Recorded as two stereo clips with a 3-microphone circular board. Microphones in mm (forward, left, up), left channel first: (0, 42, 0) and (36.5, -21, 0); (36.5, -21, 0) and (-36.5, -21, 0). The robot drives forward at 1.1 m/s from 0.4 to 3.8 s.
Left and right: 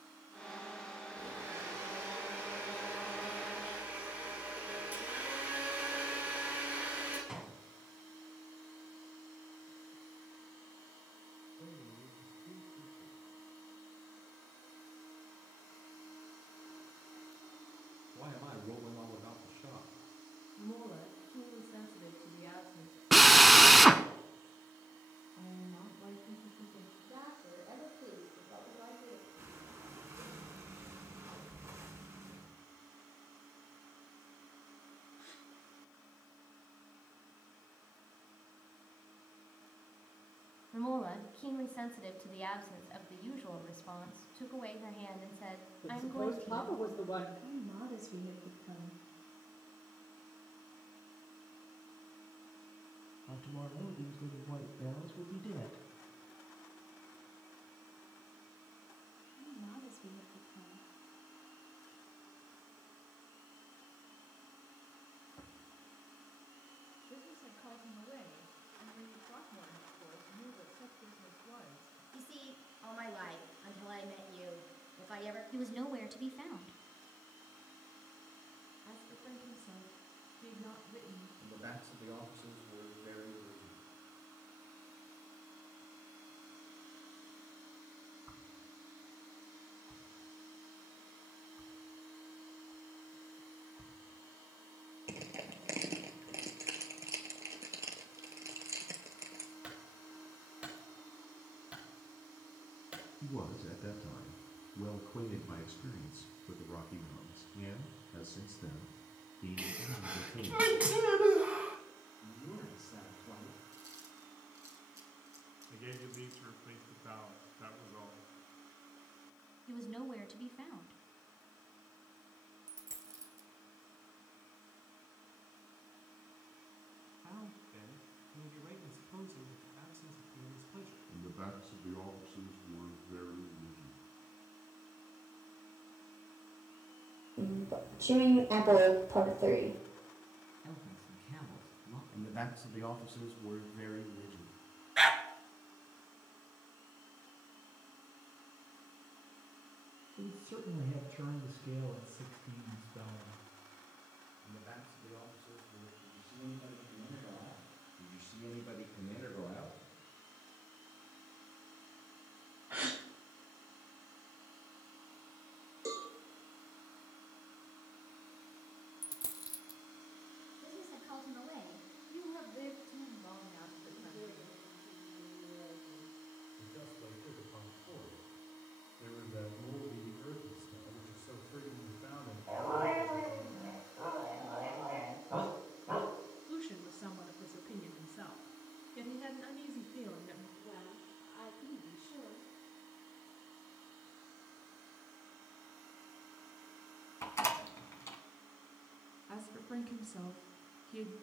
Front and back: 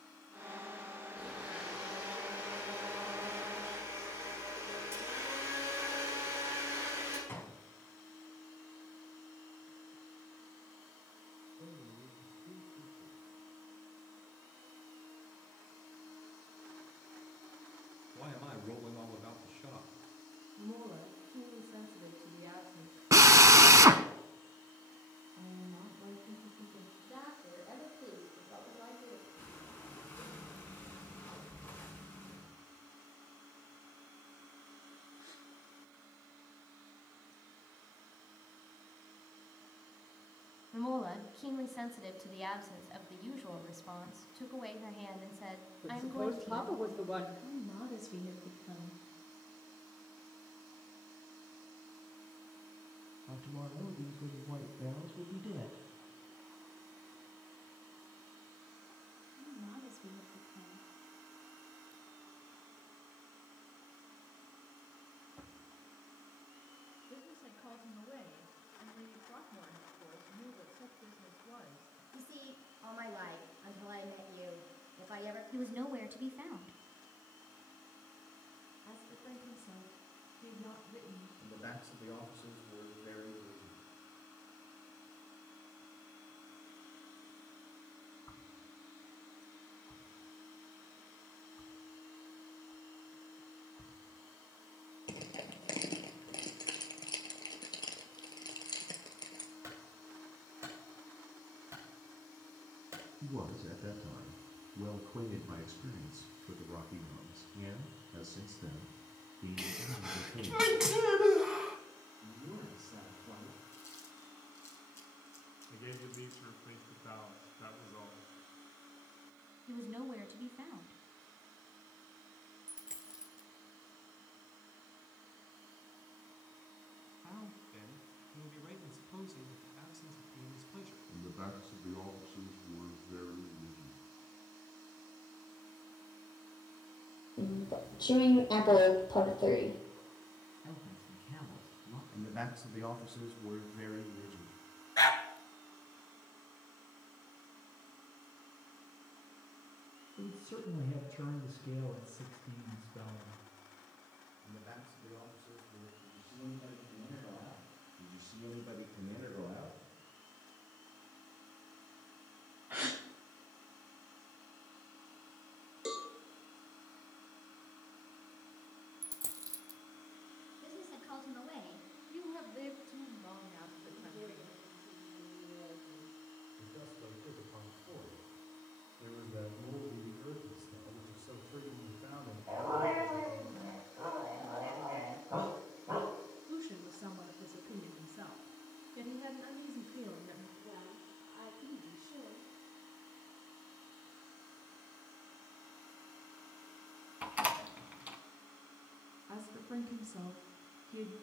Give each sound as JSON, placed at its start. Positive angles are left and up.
{"t": 1.2, "sound": "a blender", "azimuth_deg": -95, "distance_m": 5.5}
{"t": 7.3, "sound": "a gunshot", "azimuth_deg": 10, "distance_m": 1.5}
{"t": 11.6, "sound": "a man speaking", "azimuth_deg": 160, "distance_m": 4.5}
{"t": 18.1, "sound": "a man speaking", "azimuth_deg": -95, "distance_m": 2.5}
{"t": 20.6, "sound": "a woman speaking", "azimuth_deg": 155, "distance_m": 3.5}
{"t": 23.1, "sound": "a drill", "azimuth_deg": -150, "distance_m": 0.6}
{"t": 25.4, "sound": "a woman speaking", "azimuth_deg": -155, "distance_m": 4.5}
{"t": 27.0, "sound": "a woman speaking", "azimuth_deg": -90, "distance_m": 6.0}
{"t": 29.4, "sound": "breathing", "azimuth_deg": -45, "distance_m": 2.0}
{"t": 35.2, "sound": "a gasp", "azimuth_deg": 165, "distance_m": 4.5}
{"t": 40.7, "sound": "a woman speaking", "azimuth_deg": 85, "distance_m": 1.3}
{"t": 45.8, "sound": "a woman speaking", "azimuth_deg": 95, "distance_m": 4.0}
{"t": 47.3, "sound": "a woman speaking", "azimuth_deg": -90, "distance_m": 4.0}
{"t": 53.3, "sound": "a woman speaking", "azimuth_deg": 155, "distance_m": 1.2}
{"t": 59.3, "sound": "a woman speaking", "azimuth_deg": 155, "distance_m": 1.9}
{"t": 65.4, "sound": "a drawer", "azimuth_deg": 110, "distance_m": 3.0}
{"t": 67.1, "sound": "a woman speaking", "azimuth_deg": 70, "distance_m": 2.5}
{"t": 72.1, "sound": "a woman speaking", "azimuth_deg": -145, "distance_m": 2.5}
{"t": 75.5, "sound": "a woman speaking", "azimuth_deg": -145, "distance_m": 1.1}
{"t": 78.8, "sound": "a woman speaking", "azimuth_deg": 45, "distance_m": 2.5}
{"t": 81.4, "sound": "a man speaking", "azimuth_deg": -35, "distance_m": 3.5}
{"t": 88.3, "sound": "a whoosh", "azimuth_deg": -10, "distance_m": 2.0}
{"t": 95.1, "sound": "crushing", "azimuth_deg": -15, "distance_m": 1.3}
{"t": 99.6, "sound": "a clunk", "azimuth_deg": -130, "distance_m": 7.0}
{"t": 103.2, "sound": "a man speaking", "azimuth_deg": 170, "distance_m": 1.7}
{"t": 109.6, "sound": "a sneeze", "azimuth_deg": -105, "distance_m": 1.7}
{"t": 112.2, "sound": "a man speaking", "azimuth_deg": -155, "distance_m": 6.0}
{"t": 113.7, "sound": "chewing", "azimuth_deg": -40, "distance_m": 2.0}
{"t": 115.7, "sound": "a man speaking", "azimuth_deg": -10, "distance_m": 1.8}
{"t": 119.7, "sound": "a woman speaking", "azimuth_deg": -170, "distance_m": 1.1}
{"t": 122.7, "sound": "a dropped coin", "azimuth_deg": -100, "distance_m": 1.2}
{"t": 127.2, "sound": "a man speaking", "azimuth_deg": -90, "distance_m": 1.2}
{"t": 131.1, "sound": "a man speaking", "azimuth_deg": -120, "distance_m": 1.5}
{"t": 137.4, "sound": "chewing", "azimuth_deg": -10, "distance_m": 0.9}
{"t": 140.6, "sound": "a man speaking", "azimuth_deg": 40, "distance_m": 1.8}
{"t": 142.1, "sound": "a man speaking", "azimuth_deg": 115, "distance_m": 1.3}
{"t": 145.0, "sound": "a dog barking", "azimuth_deg": 25, "distance_m": 1.0}
{"t": 150.2, "sound": "a man speaking", "azimuth_deg": -40, "distance_m": 2.0}
{"t": 154.4, "sound": "a man speaking", "azimuth_deg": -125, "distance_m": 5.5}
{"t": 156.0, "sound": "a man speaking", "azimuth_deg": -65, "distance_m": 7.0}
{"t": 158.0, "sound": "a man speaking", "azimuth_deg": 170, "distance_m": 6.0}
{"t": 162.7, "sound": "a gasp", "azimuth_deg": -120, "distance_m": 3.0}
{"t": 165.8, "sound": "a cowbell", "azimuth_deg": -95, "distance_m": 1.4}
{"t": 169.0, "sound": "a dropped coin", "azimuth_deg": 145, "distance_m": 0.9}
{"t": 170.6, "sound": "a woman speaking", "azimuth_deg": -75, "distance_m": 2.5}
{"t": 172.1, "sound": "a woman speaking", "azimuth_deg": 80, "distance_m": 2.5}
{"t": 173.8, "sound": "a woman speaking", "azimuth_deg": -130, "distance_m": 5.0}
{"t": 176.6, "sound": "a man speaking", "azimuth_deg": 165, "distance_m": 6.5}
{"t": 182.5, "sound": "a dog barking", "azimuth_deg": -125, "distance_m": 7.0}
{"t": 186.5, "sound": "a woman speaking", "azimuth_deg": -165, "distance_m": 2.5}
{"t": 190.6, "sound": "a woman speaking", "azimuth_deg": 170, "distance_m": 4.5}
{"t": 197.2, "sound": "a door slam", "azimuth_deg": 125, "distance_m": 1.0}
{"t": 199.3, "sound": "a woman speaking", "azimuth_deg": -150, "distance_m": 1.7}